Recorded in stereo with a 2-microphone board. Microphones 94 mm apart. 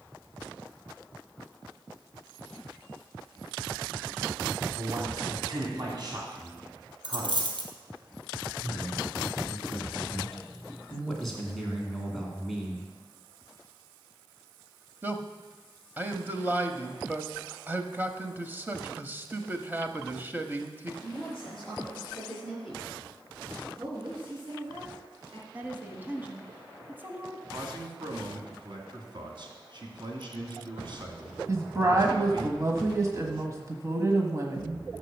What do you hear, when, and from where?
4.8 s a man speaking: 45° right (ahead or behind), 2.5 m
7.0 s a dropped coin: 55° right (ahead or behind), 1.5 m
8.6 s a man speaking: centre (ahead or behind), 3 m
15.0 s a man speaking: 20° right (ahead or behind), 0.9 m
21.0 s a woman speaking: 5° left (ahead or behind), 6.5 m
23.7 s a woman speaking: 65° right (ahead or behind), 3.5 m
25.5 s a woman speaking: 20° right (ahead or behind), 1.7 m
27.5 s a man speaking: 55° right (ahead or behind), 2.5 m
31.5 s a woman speaking: 35° right (ahead or behind), 1.3 m